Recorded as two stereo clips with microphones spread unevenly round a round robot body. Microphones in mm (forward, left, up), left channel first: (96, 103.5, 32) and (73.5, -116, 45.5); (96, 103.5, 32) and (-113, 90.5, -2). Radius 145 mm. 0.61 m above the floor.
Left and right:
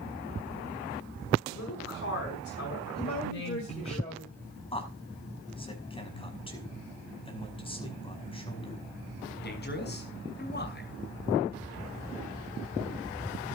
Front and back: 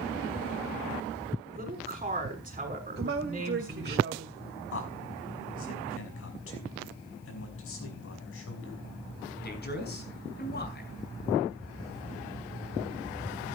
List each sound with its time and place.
1.5 s a woman speaking: 125° left, 6 m
3.0 s a woman speaking: 150° left, 2.5 m
4.7 s a man speaking: 20° left, 6 m
9.4 s a man speaking: 45° left, 5 m